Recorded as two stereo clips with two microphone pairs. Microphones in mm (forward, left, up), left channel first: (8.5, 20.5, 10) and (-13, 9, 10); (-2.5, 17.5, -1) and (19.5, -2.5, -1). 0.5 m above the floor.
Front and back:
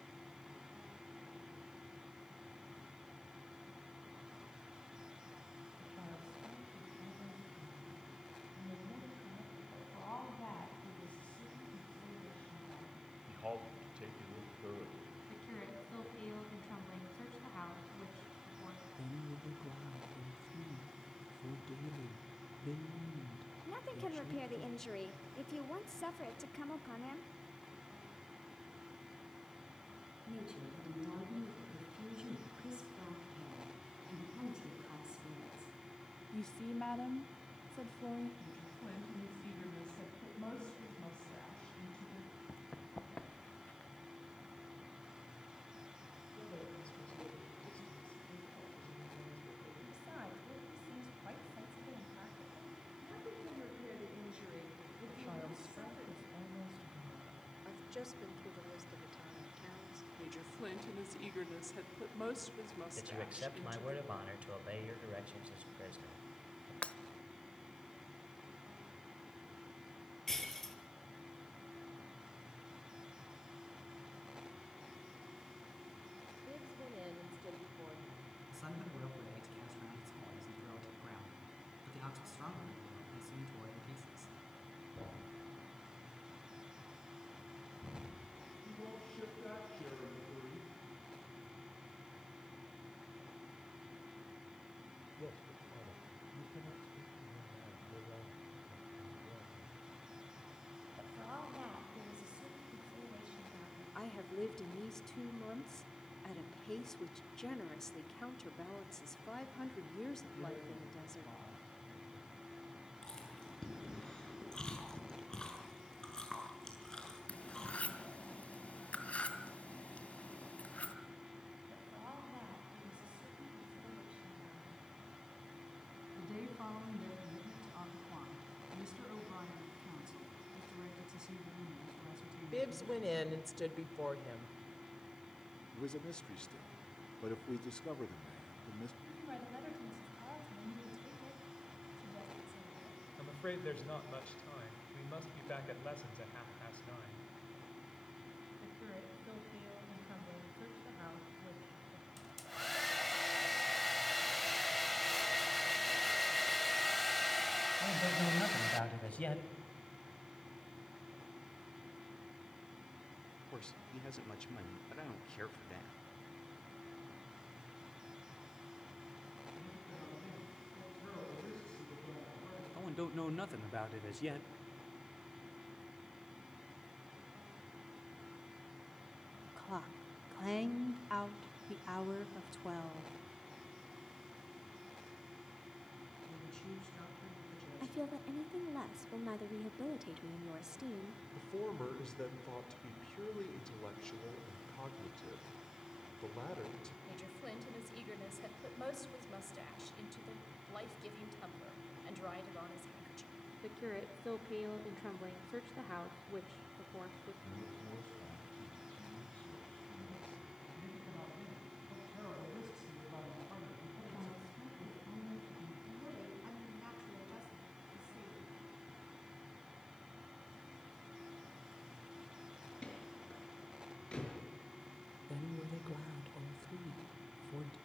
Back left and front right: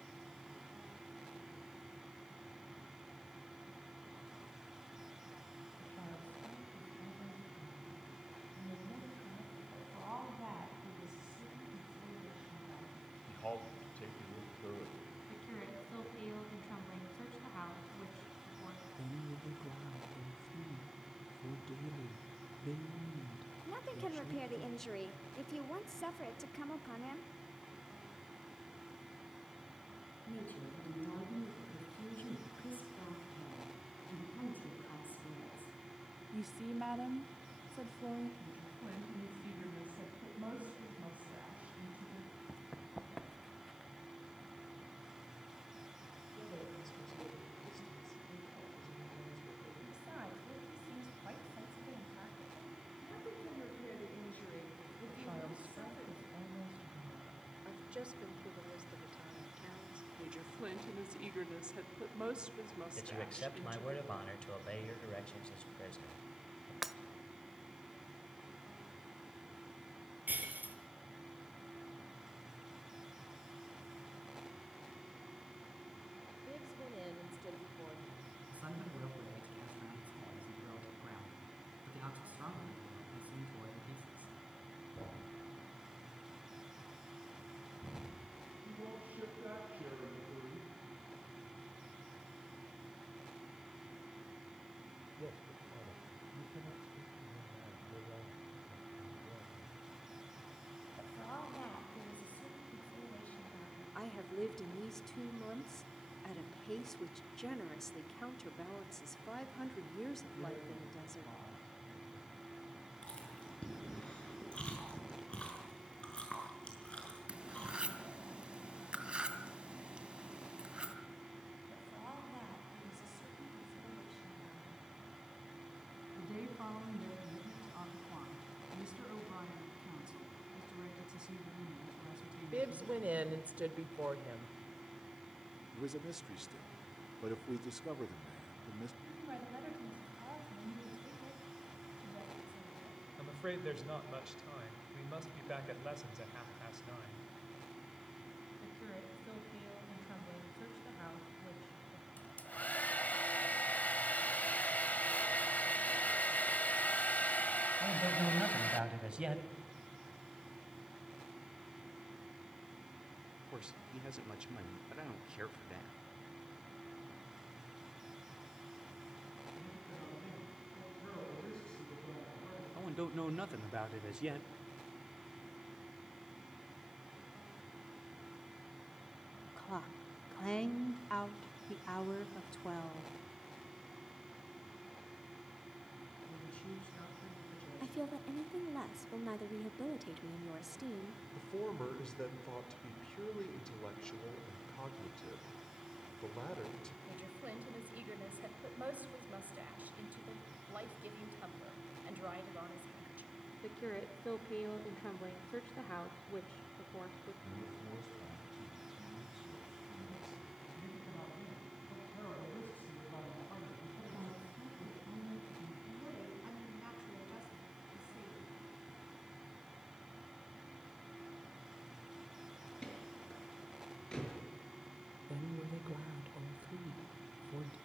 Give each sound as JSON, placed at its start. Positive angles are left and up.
{"t": 5.8, "sound": "a woman speaking", "azimuth_deg": 155, "distance_m": 3.5}
{"t": 9.7, "sound": "a woman speaking", "azimuth_deg": 30, "distance_m": 4.0}
{"t": 13.3, "sound": "a man speaking", "azimuth_deg": 170, "distance_m": 2.5}
{"t": 15.3, "sound": "a woman speaking", "azimuth_deg": 75, "distance_m": 4.0}
{"t": 19.0, "sound": "a woman speaking", "azimuth_deg": 75, "distance_m": 0.8}
{"t": 23.7, "sound": "a woman speaking", "azimuth_deg": 75, "distance_m": 0.8}
{"t": 30.3, "sound": "a woman speaking", "azimuth_deg": 155, "distance_m": 6.0}
{"t": 36.3, "sound": "a woman speaking", "azimuth_deg": 30, "distance_m": 0.7}
{"t": 38.4, "sound": "a woman speaking", "azimuth_deg": -15, "distance_m": 3.0}
{"t": 42.5, "sound": "running footsteps", "azimuth_deg": 80, "distance_m": 2.0}
{"t": 46.4, "sound": "a woman speaking", "azimuth_deg": 60, "distance_m": 9.0}
{"t": 49.8, "sound": "a woman speaking", "azimuth_deg": -100, "distance_m": 3.5}
{"t": 53.0, "sound": "a woman speaking", "azimuth_deg": 165, "distance_m": 6.5}
{"t": 55.1, "sound": "a woman speaking", "azimuth_deg": -85, "distance_m": 2.5}
{"t": 57.6, "sound": "a woman speaking", "azimuth_deg": -85, "distance_m": 1.5}
{"t": 60.2, "sound": "a woman speaking", "azimuth_deg": -60, "distance_m": 1.3}
{"t": 63.0, "sound": "a man speaking", "azimuth_deg": -170, "distance_m": 2.5}
{"t": 66.8, "sound": "breaking glass", "azimuth_deg": 40, "distance_m": 1.1}
{"t": 70.3, "sound": "breaking glass", "azimuth_deg": -45, "distance_m": 3.0}
{"t": 76.5, "sound": "a woman speaking", "azimuth_deg": -125, "distance_m": 1.4}
{"t": 78.5, "sound": "a man speaking", "azimuth_deg": -75, "distance_m": 5.0}
{"t": 85.0, "sound": "a thud", "azimuth_deg": 95, "distance_m": 7.5}
{"t": 88.7, "sound": "a man speaking", "azimuth_deg": -35, "distance_m": 7.0}
{"t": 95.2, "sound": "a man speaking", "azimuth_deg": 5, "distance_m": 1.4}
{"t": 101.0, "sound": "a woman speaking", "azimuth_deg": 165, "distance_m": 2.5}
{"t": 104.0, "sound": "a woman speaking", "azimuth_deg": 75, "distance_m": 1.1}
{"t": 110.3, "sound": "a man speaking", "azimuth_deg": 80, "distance_m": 4.5}
{"t": 113.0, "sound": "chewing", "azimuth_deg": 85, "distance_m": 7.0}
{"t": 117.3, "sound": "cutlery clinking", "azimuth_deg": 10, "distance_m": 2.5}
{"t": 121.7, "sound": "a woman speaking", "azimuth_deg": -125, "distance_m": 3.5}
{"t": 126.2, "sound": "a woman speaking", "azimuth_deg": -100, "distance_m": 3.5}
{"t": 132.5, "sound": "a woman speaking", "azimuth_deg": -60, "distance_m": 1.3}
{"t": 135.7, "sound": "a man speaking", "azimuth_deg": 25, "distance_m": 0.8}
{"t": 139.0, "sound": "a woman speaking", "azimuth_deg": -80, "distance_m": 4.0}
{"t": 143.2, "sound": "a man speaking", "azimuth_deg": 30, "distance_m": 2.5}
{"t": 148.6, "sound": "a woman speaking", "azimuth_deg": -140, "distance_m": 2.0}
{"t": 152.2, "sound": "a hair dryer", "azimuth_deg": 115, "distance_m": 1.3}
{"t": 157.8, "sound": "a man speaking", "azimuth_deg": 15, "distance_m": 2.5}
{"t": 163.5, "sound": "a man speaking", "azimuth_deg": 0, "distance_m": 1.0}
{"t": 169.6, "sound": "a man speaking", "azimuth_deg": 80, "distance_m": 7.0}
{"t": 172.8, "sound": "a man speaking", "azimuth_deg": -75, "distance_m": 0.9}
{"t": 179.4, "sound": "a woman speaking", "azimuth_deg": 140, "distance_m": 0.9}
{"t": 186.3, "sound": "a woman speaking", "azimuth_deg": 90, "distance_m": 6.5}
{"t": 187.8, "sound": "a woman speaking", "azimuth_deg": -120, "distance_m": 0.8}
{"t": 191.3, "sound": "a man speaking", "azimuth_deg": 80, "distance_m": 2.0}
{"t": 197.1, "sound": "a woman speaking", "azimuth_deg": -50, "distance_m": 2.5}
{"t": 203.6, "sound": "a woman speaking", "azimuth_deg": 120, "distance_m": 1.1}
{"t": 207.4, "sound": "a man speaking", "azimuth_deg": 40, "distance_m": 3.5}
{"t": 210.8, "sound": "a man speaking", "azimuth_deg": 140, "distance_m": 3.5}
{"t": 214.0, "sound": "a woman speaking", "azimuth_deg": -50, "distance_m": 3.5}
{"t": 215.8, "sound": "a woman speaking", "azimuth_deg": -100, "distance_m": 4.5}
{"t": 222.7, "sound": "a door slam", "azimuth_deg": 75, "distance_m": 6.0}
{"t": 225.3, "sound": "a woman speaking", "azimuth_deg": -35, "distance_m": 1.5}